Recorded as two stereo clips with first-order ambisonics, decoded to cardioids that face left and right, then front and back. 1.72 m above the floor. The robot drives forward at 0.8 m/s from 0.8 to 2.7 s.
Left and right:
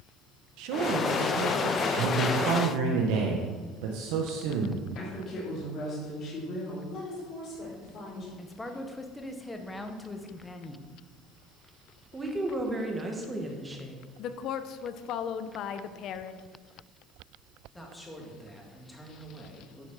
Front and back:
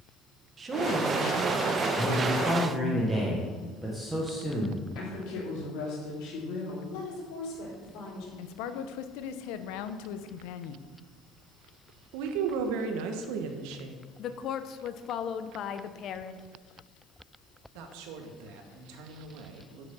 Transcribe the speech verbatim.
Sure. During the day, but so soon. After Kit was arrested, she little. Let us horsewhip find you. And Spargo twisted his head round to his companion. We can grow very nicely in the shade. The corpse was followed by the parrot. Stop short of that and turning away. Look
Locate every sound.
0.6 s a woman speaking: 110° right, 1.8 m; by 1.9 s 130° right, 2 m
2.0 s a man speaking: 80° right, 1.7 m; by 4.8 s 100° right, 1.8 m
5.0 s a woman speaking: 30° left, 3.5 m
6.9 s a woman speaking: 40° left, 5.5 m
8.4 s a man speaking: 5° left, 1.1 m
12.1 s a woman speaking: 165° right, 1.7 m
14.2 s a woman speaking: 50° left, 0.9 m
17.8 s a man speaking: 175° left, 2 m